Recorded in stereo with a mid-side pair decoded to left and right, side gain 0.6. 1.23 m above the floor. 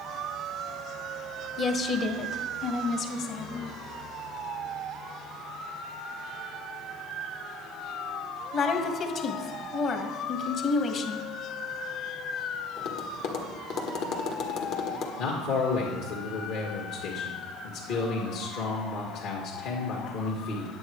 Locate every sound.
1.6 s a woman speaking: 40° left, 1.1 m; by 3.8 s 55° left, 2 m
8.5 s a woman speaking: 45° left, 1.7 m
12.8 s tapping: 65° left, 1.6 m
15.2 s a man speaking: 70° left, 2 m